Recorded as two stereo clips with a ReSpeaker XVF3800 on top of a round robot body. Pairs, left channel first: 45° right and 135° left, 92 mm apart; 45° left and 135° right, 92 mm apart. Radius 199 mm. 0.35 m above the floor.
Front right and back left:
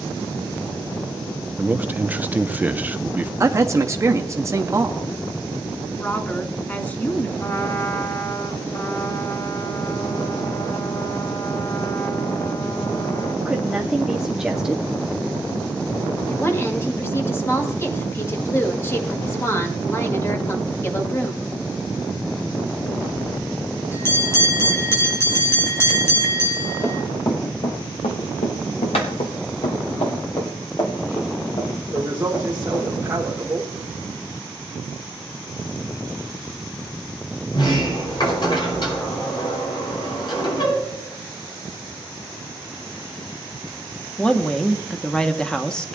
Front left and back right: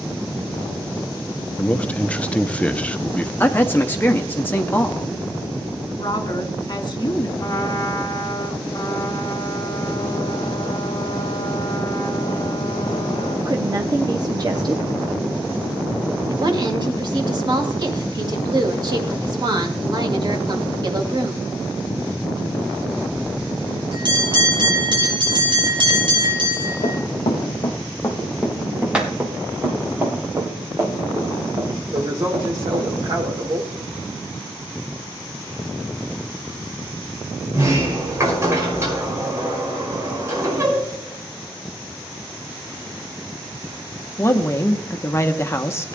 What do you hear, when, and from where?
1.6 s a man speaking: 100° left, 1.0 m
3.4 s a man speaking: 100° left, 1.0 m
5.9 s a woman speaking: 20° left, 2 m
7.4 s a trumpet: straight ahead, 2.5 m
13.4 s a woman speaking: 145° right, 1.1 m
16.3 s a woman speaking: 105° right, 2 m
23.1 s a bell: 105° right, 6 m
26.8 s running footsteps: 25° left, 1.2 m; by 32.9 s 85° right, 4 m
31.9 s a woman speaking: 160° right, 1.8 m
37.5 s a sliding door: 75° right, 5 m
44.2 s a woman speaking: 25° left, 1.2 m